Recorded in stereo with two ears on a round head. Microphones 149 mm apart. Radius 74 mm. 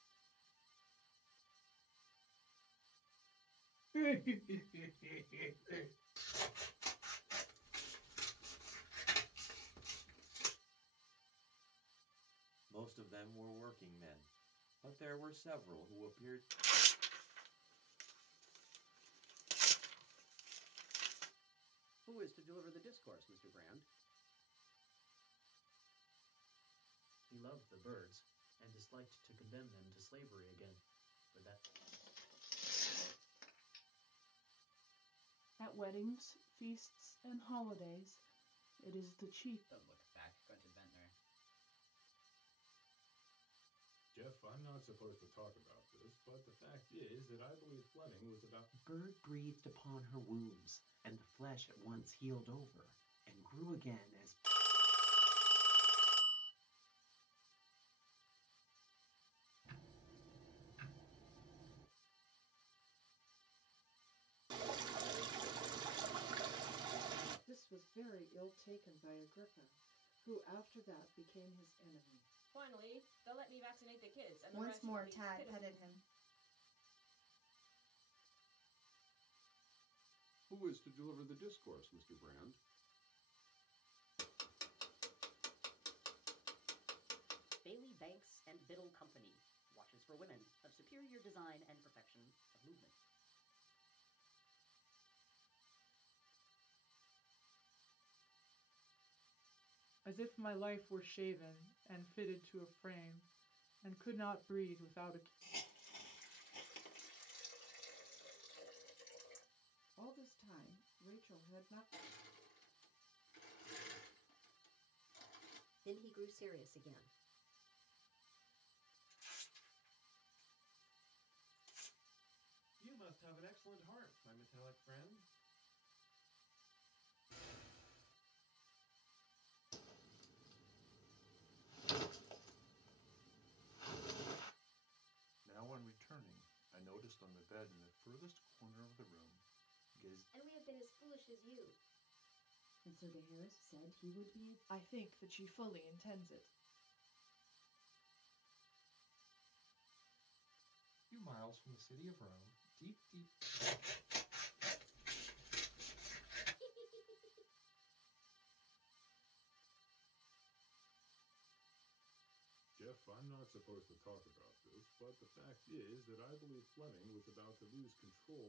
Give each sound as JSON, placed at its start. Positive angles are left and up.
{"t": 3.9, "sound": "laughter", "side_deg": 35, "distance_m": 0.6}
{"t": 6.2, "sound": "scissors", "side_deg": 20, "distance_m": 1.1}
{"t": 12.7, "sound": "a man speaking", "side_deg": -5, "distance_m": 0.8}
{"t": 16.5, "sound": "tearing paper", "side_deg": -40, "distance_m": 0.5}
{"t": 22.1, "sound": "a man speaking", "side_deg": -10, "distance_m": 0.5}
{"t": 27.3, "sound": "a man speaking", "side_deg": -25, "distance_m": 1.0}
{"t": 31.6, "sound": "tearing paper", "side_deg": 55, "distance_m": 0.7}
{"t": 35.6, "sound": "a woman speaking", "side_deg": 20, "distance_m": 0.5}
{"t": 39.7, "sound": "a man speaking", "side_deg": 60, "distance_m": 2.0}
{"t": 44.1, "sound": "a man speaking", "side_deg": 40, "distance_m": 1.7}
{"t": 48.7, "sound": "a woman speaking", "side_deg": 10, "distance_m": 0.9}
{"t": 54.4, "sound": "a phone ringing", "side_deg": 10, "distance_m": 0.6}
{"t": 59.6, "sound": "ticking", "side_deg": -25, "distance_m": 1.3}
{"t": 64.5, "sound": "dripping", "side_deg": -25, "distance_m": 0.5}
{"t": 67.5, "sound": "a woman speaking", "side_deg": 45, "distance_m": 1.0}
{"t": 72.5, "sound": "a woman speaking", "side_deg": -25, "distance_m": 1.4}
{"t": 74.5, "sound": "a woman speaking", "side_deg": -20, "distance_m": 0.9}
{"t": 80.5, "sound": "a man speaking", "side_deg": -15, "distance_m": 1.1}
{"t": 84.2, "sound": "ticking", "side_deg": 20, "distance_m": 0.9}
{"t": 87.7, "sound": "a woman speaking", "side_deg": 10, "distance_m": 0.7}
{"t": 100.0, "sound": "a woman speaking", "side_deg": 10, "distance_m": 0.6}
{"t": 105.4, "sound": "a hiss", "side_deg": 60, "distance_m": 1.6}
{"t": 110.0, "sound": "a woman speaking", "side_deg": 30, "distance_m": 0.8}
{"t": 111.9, "sound": "crushing", "side_deg": 50, "distance_m": 1.7}
{"t": 115.8, "sound": "a woman speaking", "side_deg": -35, "distance_m": 0.6}
{"t": 119.1, "sound": "tearing paper", "side_deg": 65, "distance_m": 1.8}
{"t": 122.8, "sound": "a man speaking", "side_deg": 45, "distance_m": 1.8}
{"t": 127.3, "sound": "an explosion", "side_deg": 55, "distance_m": 1.2}
{"t": 129.7, "sound": "a whoosh", "side_deg": 25, "distance_m": 0.9}
{"t": 135.4, "sound": "a man speaking", "side_deg": -20, "distance_m": 0.7}
{"t": 140.3, "sound": "a woman speaking", "side_deg": 30, "distance_m": 2.0}
{"t": 142.8, "sound": "a woman speaking", "side_deg": 20, "distance_m": 1.0}
{"t": 144.7, "sound": "a woman speaking", "side_deg": 35, "distance_m": 0.6}
{"t": 151.1, "sound": "a man speaking", "side_deg": 25, "distance_m": 1.2}
{"t": 153.4, "sound": "scissors", "side_deg": 65, "distance_m": 1.4}
{"t": 156.6, "sound": "a giggle", "side_deg": 30, "distance_m": 0.9}
{"t": 162.8, "sound": "a man speaking", "side_deg": -15, "distance_m": 1.2}